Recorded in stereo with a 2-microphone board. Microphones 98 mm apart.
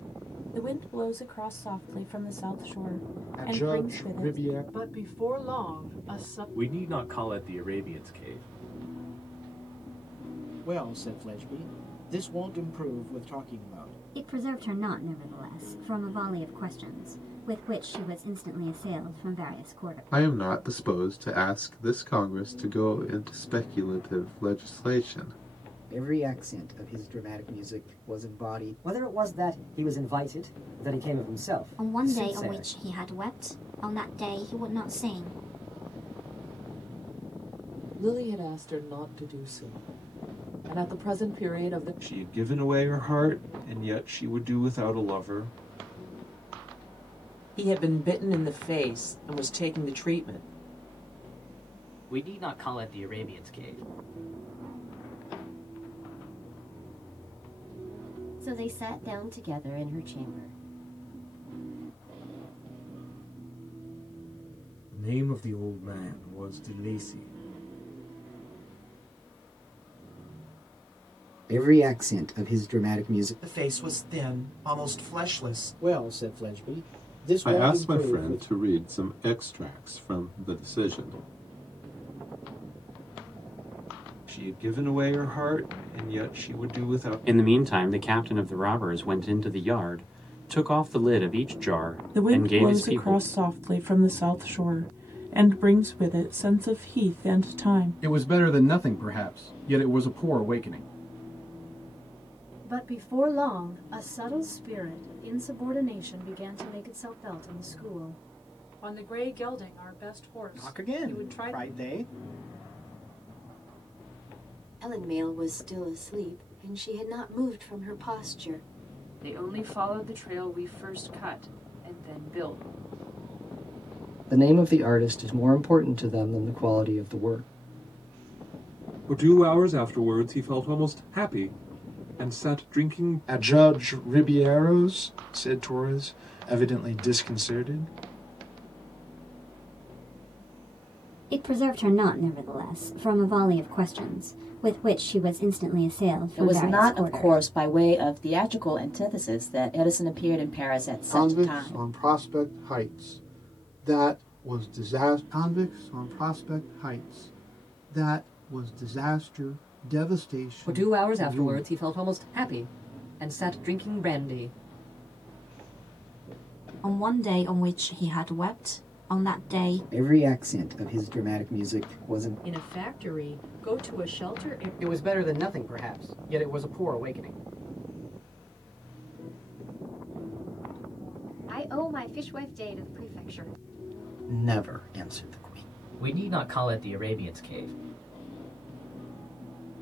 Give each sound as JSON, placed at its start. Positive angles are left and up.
{"t": 0.6, "sound": "a woman speaking", "side_deg": 25, "distance_m": 1.1}
{"t": 3.4, "sound": "a man speaking", "side_deg": 30, "distance_m": 1.3}
{"t": 4.7, "sound": "a woman speaking", "side_deg": -5, "distance_m": 1.7}
{"t": 6.5, "sound": "a man speaking", "side_deg": -25, "distance_m": 1.8}
{"t": 10.7, "sound": "a man speaking", "side_deg": -5, "distance_m": 1.3}
{"t": 14.2, "sound": "a woman speaking", "side_deg": -45, "distance_m": 2.0}
{"t": 20.1, "sound": "a man speaking", "side_deg": 15, "distance_m": 1.7}
{"t": 25.9, "sound": "a man speaking", "side_deg": -10, "distance_m": 1.2}
{"t": 28.8, "sound": "a man speaking", "side_deg": -30, "distance_m": 1.3}
{"t": 31.8, "sound": "a woman speaking", "side_deg": -5, "distance_m": 1.4}
{"t": 38.0, "sound": "a woman speaking", "side_deg": -35, "distance_m": 1.6}
{"t": 42.0, "sound": "a man speaking", "side_deg": -20, "distance_m": 1.0}
{"t": 47.6, "sound": "a woman speaking", "side_deg": 20, "distance_m": 1.0}
{"t": 52.1, "sound": "a man speaking", "side_deg": 10, "distance_m": 1.2}
{"t": 58.4, "sound": "a woman speaking", "side_deg": -20, "distance_m": 1.0}
{"t": 64.9, "sound": "a man speaking", "side_deg": 25, "distance_m": 1.7}
{"t": 71.5, "sound": "a man speaking", "side_deg": -30, "distance_m": 1.5}
{"t": 73.4, "sound": "a man speaking", "side_deg": -40, "distance_m": 1.8}
{"t": 75.8, "sound": "a man speaking", "side_deg": -35, "distance_m": 1.4}
{"t": 77.5, "sound": "a man speaking", "side_deg": -20, "distance_m": 1.8}
{"t": 84.3, "sound": "a man speaking", "side_deg": -15, "distance_m": 1.3}
{"t": 87.3, "sound": "a man speaking", "side_deg": -5, "distance_m": 1.0}
{"t": 92.2, "sound": "a woman speaking", "side_deg": -25, "distance_m": 1.1}
{"t": 98.0, "sound": "a man speaking", "side_deg": 20, "distance_m": 1.7}
{"t": 102.7, "sound": "a woman speaking", "side_deg": -25, "distance_m": 1.1}
{"t": 108.8, "sound": "a woman speaking", "side_deg": 20, "distance_m": 1.3}
{"t": 110.5, "sound": "a man speaking", "side_deg": 10, "distance_m": 1.0}
{"t": 114.8, "sound": "a woman speaking", "side_deg": -5, "distance_m": 1.5}
{"t": 119.2, "sound": "a woman speaking", "side_deg": -20, "distance_m": 1.4}
{"t": 124.3, "sound": "a man speaking", "side_deg": -15, "distance_m": 1.1}
{"t": 129.1, "sound": "a man speaking", "side_deg": -25, "distance_m": 1.9}
{"t": 133.3, "sound": "a man speaking", "side_deg": -5, "distance_m": 1.0}
{"t": 141.3, "sound": "a woman speaking", "side_deg": -50, "distance_m": 1.6}
{"t": 146.4, "sound": "a woman speaking", "side_deg": 15, "distance_m": 1.0}
{"t": 151.1, "sound": "a man speaking", "side_deg": -35, "distance_m": 1.5}
{"t": 155.3, "sound": "a man speaking", "side_deg": -35, "distance_m": 1.9}
{"t": 160.7, "sound": "a man speaking", "side_deg": -30, "distance_m": 1.2}
{"t": 166.8, "sound": "a woman speaking", "side_deg": 25, "distance_m": 1.1}
{"t": 169.9, "sound": "a man speaking", "side_deg": -20, "distance_m": 1.2}
{"t": 172.4, "sound": "a woman speaking", "side_deg": 10, "distance_m": 1.9}
{"t": 174.8, "sound": "a man speaking", "side_deg": 5, "distance_m": 1.9}
{"t": 181.5, "sound": "a woman speaking", "side_deg": 5, "distance_m": 1.3}
{"t": 184.3, "sound": "a man speaking", "side_deg": -5, "distance_m": 1.6}
{"t": 186.0, "sound": "a man speaking", "side_deg": -40, "distance_m": 1.9}